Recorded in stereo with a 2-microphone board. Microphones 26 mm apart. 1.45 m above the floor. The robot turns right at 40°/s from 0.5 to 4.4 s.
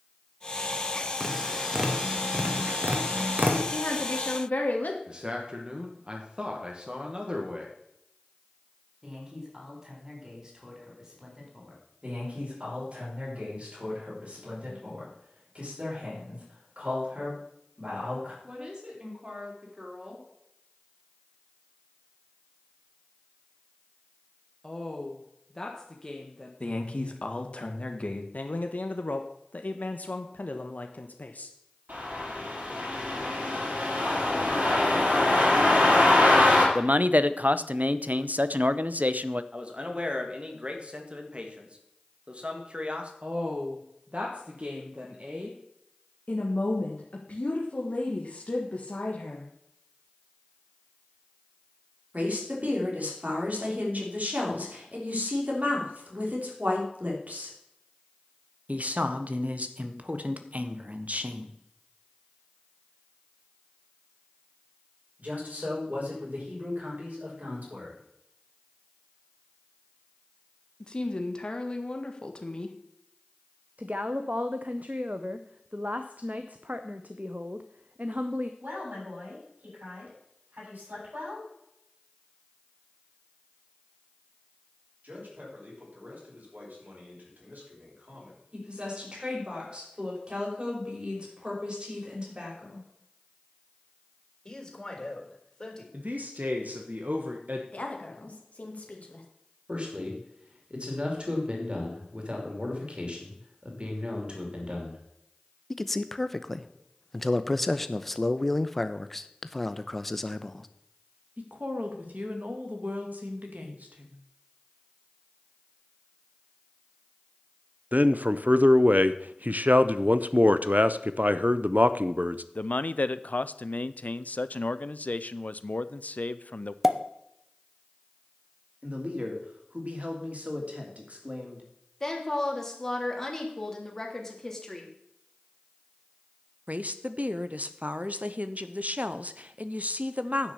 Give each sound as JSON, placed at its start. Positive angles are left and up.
{"t": 1.2, "sound": "tapping", "side_deg": 0, "distance_m": 1.9}
{"t": 3.7, "sound": "a woman speaking", "side_deg": 55, "distance_m": 2.5}
{"t": 5.1, "sound": "a man speaking", "side_deg": -30, "distance_m": 1.5}
{"t": 9.0, "sound": "a man speaking", "side_deg": -25, "distance_m": 4.5}
{"t": 12.0, "sound": "a man speaking", "side_deg": -45, "distance_m": 6.0}
{"t": 18.4, "sound": "a woman speaking", "side_deg": -35, "distance_m": 4.5}
{"t": 24.6, "sound": "a woman speaking", "side_deg": 15, "distance_m": 1.3}
{"t": 26.6, "sound": "a man speaking", "side_deg": 45, "distance_m": 1.8}
{"t": 28.3, "sound": "a man speaking", "side_deg": 70, "distance_m": 1.0}
{"t": 31.9, "sound": "a bird", "side_deg": -75, "distance_m": 6.5}
{"t": 36.8, "sound": "a man speaking", "side_deg": -70, "distance_m": 0.6}
{"t": 39.5, "sound": "a man speaking", "side_deg": -45, "distance_m": 2.0}
{"t": 43.2, "sound": "a woman speaking", "side_deg": -55, "distance_m": 1.7}
{"t": 46.3, "sound": "a woman speaking", "side_deg": 60, "distance_m": 1.7}
{"t": 52.1, "sound": "a woman speaking", "side_deg": -65, "distance_m": 3.5}
{"t": 58.7, "sound": "a man speaking", "side_deg": -60, "distance_m": 1.2}
{"t": 65.2, "sound": "a man speaking", "side_deg": -75, "distance_m": 6.0}
{"t": 70.8, "sound": "a woman speaking", "side_deg": 35, "distance_m": 1.6}
{"t": 73.8, "sound": "a woman speaking", "side_deg": -65, "distance_m": 0.7}
{"t": 78.6, "sound": "a woman speaking", "side_deg": -85, "distance_m": 6.5}
{"t": 85.0, "sound": "a man speaking", "side_deg": -85, "distance_m": 6.0}
{"t": 88.5, "sound": "a woman speaking", "side_deg": -40, "distance_m": 5.5}
{"t": 94.5, "sound": "a man speaking", "side_deg": 30, "distance_m": 4.0}
{"t": 95.9, "sound": "a man speaking", "side_deg": -85, "distance_m": 1.3}
{"t": 97.7, "sound": "a woman speaking", "side_deg": 60, "distance_m": 2.5}
{"t": 99.7, "sound": "a man speaking", "side_deg": -40, "distance_m": 3.0}
{"t": 105.7, "sound": "a man speaking", "side_deg": 10, "distance_m": 0.8}
{"t": 111.4, "sound": "a woman speaking", "side_deg": -70, "distance_m": 2.5}
{"t": 117.9, "sound": "a man speaking", "side_deg": -70, "distance_m": 0.6}
{"t": 122.5, "sound": "a man speaking", "side_deg": 65, "distance_m": 0.5}
{"t": 126.8, "sound": "a pop", "side_deg": -10, "distance_m": 0.8}
{"t": 128.8, "sound": "a man speaking", "side_deg": -55, "distance_m": 2.5}
{"t": 132.0, "sound": "a woman speaking", "side_deg": 20, "distance_m": 3.0}
{"t": 136.7, "sound": "a woman speaking", "side_deg": -60, "distance_m": 0.7}